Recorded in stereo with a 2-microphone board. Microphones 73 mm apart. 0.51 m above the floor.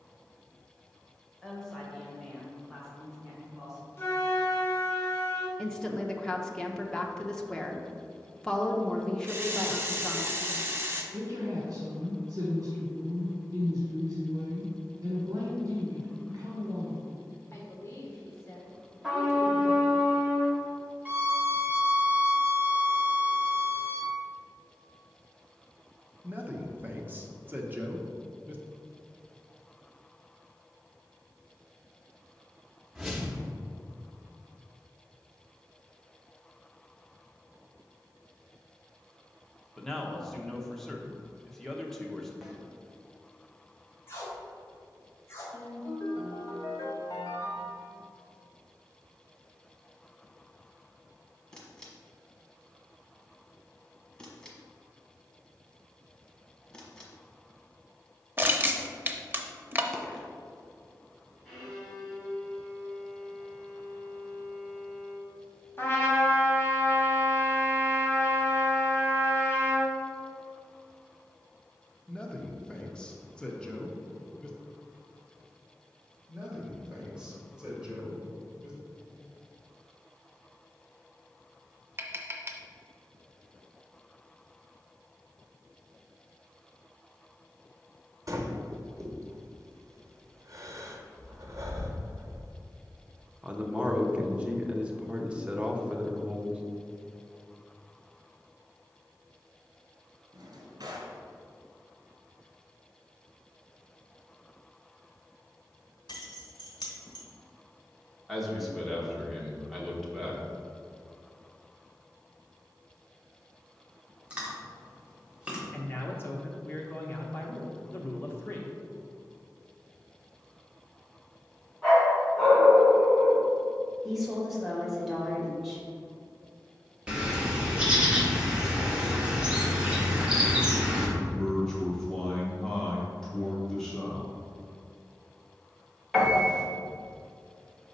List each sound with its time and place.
1.4 s a woman speaking: 5° left (ahead or behind), 1.8 m
4.0 s a flute: 30° left (ahead or behind), 1.1 m
5.6 s a woman speaking: 10° left (ahead or behind), 0.7 m
9.2 s a running tap: 30° right (ahead or behind), 0.7 m
11.1 s a woman speaking: 55° right (ahead or behind), 1.4 m
17.5 s a woman speaking: 35° left (ahead or behind), 1.4 m
19.0 s a trumpet: 10° right (ahead or behind), 1.9 m
21.1 s a violin: 25° right (ahead or behind), 0.9 m
26.2 s a man speaking: 25° right (ahead or behind), 0.8 m
33.0 s a whoosh: 5° right (ahead or behind), 0.9 m
39.8 s a man speaking: 5° left (ahead or behind), 0.8 m
42.4 s a snare drum: 5° right (ahead or behind), 1.5 m
44.1 s tape being pulled: 35° left (ahead or behind), 1.7 m
45.5 s a ringtone: 50° left (ahead or behind), 1.3 m
51.5 s a camera shutter: 10° left (ahead or behind), 1.2 m
58.4 s crushing: 25° right (ahead or behind), 0.6 m
59.9 s a dropped coin: 10° left (ahead or behind), 1.1 m
61.5 s a violin: centre (ahead or behind), 2.5 m
65.8 s a trumpet: 35° left (ahead or behind), 1.6 m
72.1 s a man speaking: 15° left (ahead or behind), 0.8 m
76.3 s a man speaking: 15° right (ahead or behind), 2 m
82.0 s tapping: 35° right (ahead or behind), 0.6 m
88.3 s breathing: 45° right (ahead or behind), 0.8 m
93.4 s a man speaking: 15° right (ahead or behind), 0.7 m
100.3 s a drawer: 65° right (ahead or behind), 1.5 m
106.1 s keys jangling: 70° left (ahead or behind), 1.2 m
108.3 s a man speaking: centre (ahead or behind), 1.3 m
114.3 s chewing: 15° right (ahead or behind), 1.3 m
115.7 s a man speaking: 30° left (ahead or behind), 0.9 m
121.8 s a dog barking: centre (ahead or behind), 2 m
124.0 s a woman speaking: centre (ahead or behind), 2 m
127.1 s a bird: 15° right (ahead or behind), 1.3 m
131.2 s a man speaking: 5° left (ahead or behind), 0.9 m
136.1 s a piano: 5° right (ahead or behind), 1.8 m